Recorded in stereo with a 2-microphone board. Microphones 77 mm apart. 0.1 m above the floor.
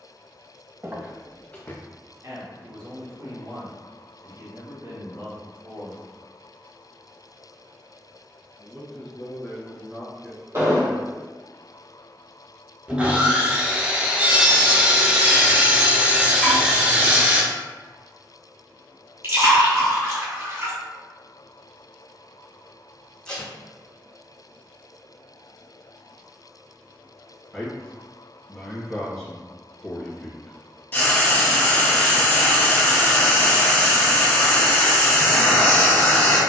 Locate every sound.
0.8 s footsteps: 35° right (ahead or behind), 1.0 m; by 1.8 s 45° left (ahead or behind), 0.7 m
2.2 s a man speaking: 45° right (ahead or behind), 1.7 m
8.6 s a man speaking: 5° left (ahead or behind), 1.1 m
10.5 s an explosion: 40° right (ahead or behind), 1.7 m
12.9 s sawing: 15° right (ahead or behind), 0.8 m
16.4 s dishes clattering: 20° left (ahead or behind), 1.1 m
19.2 s a splash: 35° right (ahead or behind), 1.5 m
23.2 s tape being pulled: 10° left (ahead or behind), 0.8 m
27.5 s a man speaking: 10° left (ahead or behind), 1.3 m
30.9 s frying: 30° left (ahead or behind), 1.2 m